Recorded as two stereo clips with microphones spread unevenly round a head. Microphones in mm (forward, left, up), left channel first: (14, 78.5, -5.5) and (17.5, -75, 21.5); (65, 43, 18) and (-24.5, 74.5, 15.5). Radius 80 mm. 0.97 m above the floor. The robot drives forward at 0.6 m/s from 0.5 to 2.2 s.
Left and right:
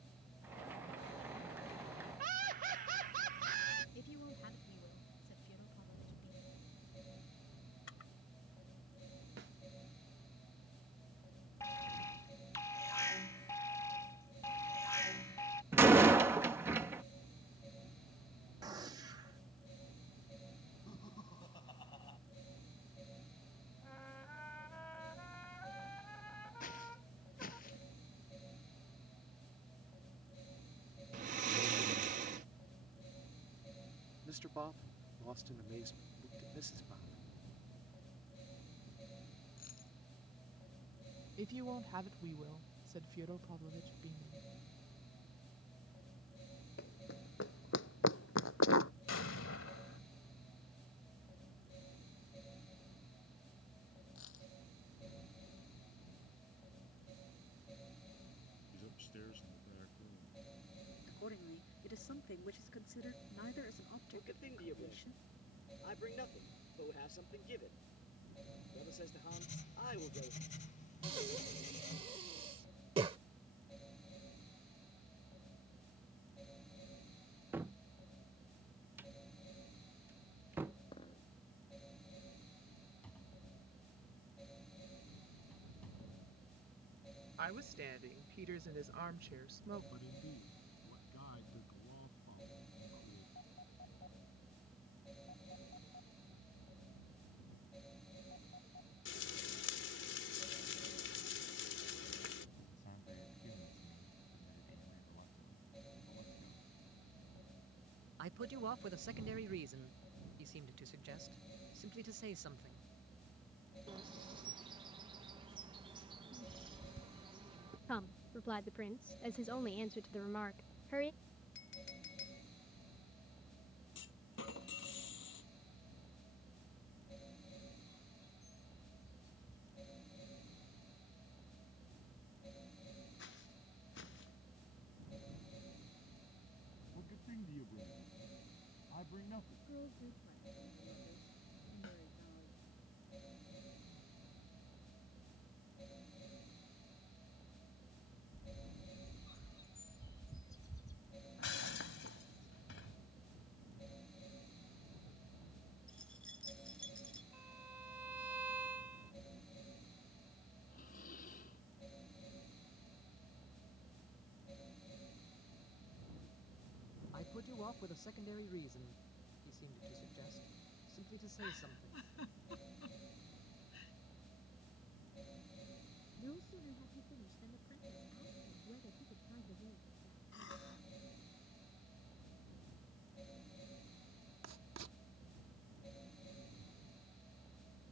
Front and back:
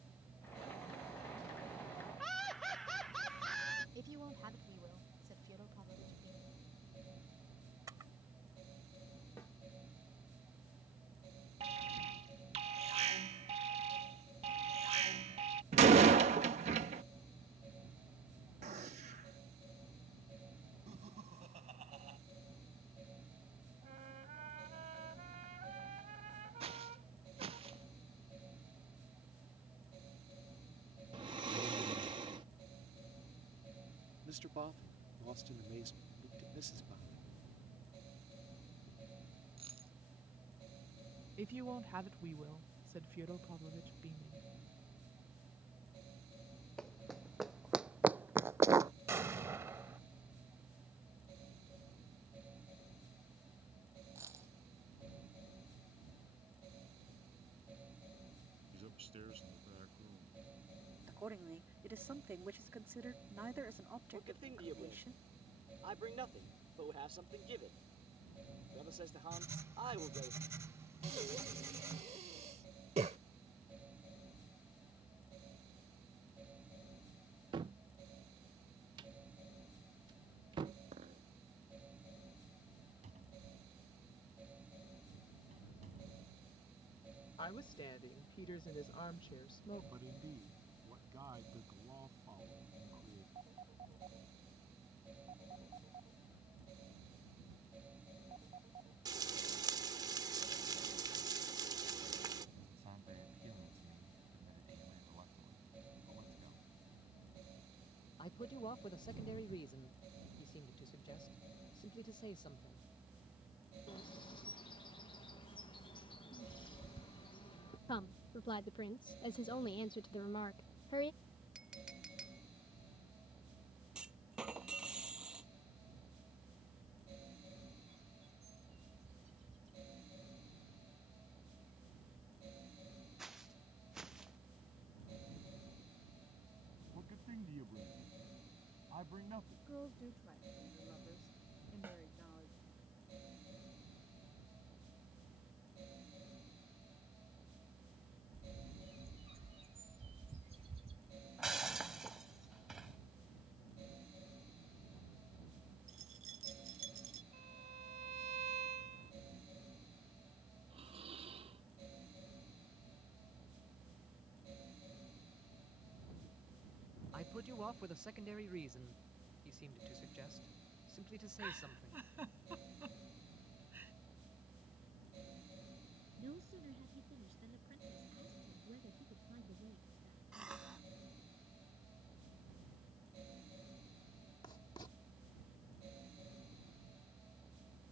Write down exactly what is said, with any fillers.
If you won't have it, we will, said Fyodor Pavlovich beaming. Mister Bob, lost in amazement, looked at Missus Bob. If you won't have it, we will, said Fyodor Pavlovich, beaming. He's upstairs in the back room. Accordingly, it is something which is considered neither as an object of thing inclination. I bring nothing, but would have something given. Whoever says to Hans, I will go. I was standing, Peter's in his armchair, smoking. But indeed, what guide did the law follow in creating? Doesn't sound very appealing to me, admitted Amory reluctantly. But let's go. I put you off with a secondary reason, he seemed to suggest. Simply to say something. Come, replied the prince, as his only answer to the remark. Hurry. What good thing do you bring? I bring nothing. Girls do try it from their lovers. Amory acknowledged him. I put you off with a secondary reason, he seemed to suggest. Simply to say something. No sooner had he finished than the princess asked him whether he could find the way back home.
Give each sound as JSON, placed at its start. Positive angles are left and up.
{"t": 2.2, "sound": "laughter", "azimuth_deg": -105}
{"t": 4.0, "sound": "a woman speaking", "azimuth_deg": 110}
{"t": 7.9, "sound": "a camera shutter", "azimuth_deg": 105}
{"t": 9.4, "sound": "a snare drum", "azimuth_deg": -95}
{"t": 11.6, "sound": "an alarm", "azimuth_deg": 165}
{"t": 15.7, "sound": "a door slam", "azimuth_deg": -170}
{"t": 18.6, "sound": "a gunshot", "azimuth_deg": -155}
{"t": 20.9, "sound": "laughter", "azimuth_deg": 160}
{"t": 23.8, "sound": "a trumpet", "azimuth_deg": 175}
{"t": 26.6, "sound": "footsteps", "azimuth_deg": 140}
{"t": 31.1, "sound": "snoring", "azimuth_deg": -135}
{"t": 34.2, "sound": "a man speaking", "azimuth_deg": -170}
{"t": 39.6, "sound": "a dropped coin", "azimuth_deg": 135}
{"t": 41.4, "sound": "a woman speaking", "azimuth_deg": -155}
{"t": 46.8, "sound": "running footsteps", "azimuth_deg": 65}
{"t": 49.1, "sound": "an explosion", "azimuth_deg": 100}
{"t": 54.1, "sound": "a dropped coin", "azimuth_deg": 95}
{"t": 58.7, "sound": "a man speaking", "azimuth_deg": 140}
{"t": 61.1, "sound": "a woman speaking", "azimuth_deg": 95}
{"t": 64.1, "sound": "a man speaking", "azimuth_deg": 135}
{"t": 69.3, "sound": "writing", "azimuth_deg": 105}
{"t": 71.0, "sound": "breathing", "azimuth_deg": -145}
{"t": 77.5, "sound": "a cupboard door", "azimuth_deg": -170}
{"t": 80.9, "sound": "a dropped coin", "azimuth_deg": 155}
{"t": 83.0, "sound": "a cupboard door", "azimuth_deg": 175}
{"t": 87.4, "sound": "a woman speaking", "azimuth_deg": -65}
{"t": 89.9, "sound": "a man speaking", "azimuth_deg": 105}
{"t": 93.3, "sound": "a phone ringing", "azimuth_deg": 140}
{"t": 99.0, "sound": "frying", "azimuth_deg": 115}
{"t": 102.6, "sound": "a man speaking", "azimuth_deg": 140}
{"t": 108.2, "sound": "a man speaking", "azimuth_deg": -70}
{"t": 113.9, "sound": "a bird", "azimuth_deg": -25}
{"t": 117.9, "sound": "a woman speaking", "azimuth_deg": 15}
{"t": 121.5, "sound": "a clink", "azimuth_deg": 80}
{"t": 124.0, "sound": "a clunk", "azimuth_deg": 80}
{"t": 126.8, "sound": "a bird", "azimuth_deg": 165}
{"t": 133.2, "sound": "footsteps", "azimuth_deg": 75}
{"t": 136.9, "sound": "a man speaking", "azimuth_deg": 145}
{"t": 139.7, "sound": "a woman speaking", "azimuth_deg": 70}
{"t": 141.8, "sound": "a snare drum", "azimuth_deg": 90}
{"t": 148.3, "sound": "a bird", "azimuth_deg": 165}
{"t": 151.4, "sound": "breaking glass", "azimuth_deg": 75}
{"t": 155.9, "sound": "keys jangling", "azimuth_deg": 175}
{"t": 157.3, "sound": "a violin", "azimuth_deg": -170}
{"t": 160.7, "sound": "dishes clattering", "azimuth_deg": 140}
{"t": 167.1, "sound": "a man speaking", "azimuth_deg": 90}
{"t": 171.4, "sound": "a giggle", "azimuth_deg": 90}
{"t": 176.2, "sound": "a woman speaking", "azimuth_deg": 165}
{"t": 180.3, "sound": "a cough", "azimuth_deg": 80}
{"t": 184.4, "sound": "writing", "azimuth_deg": -80}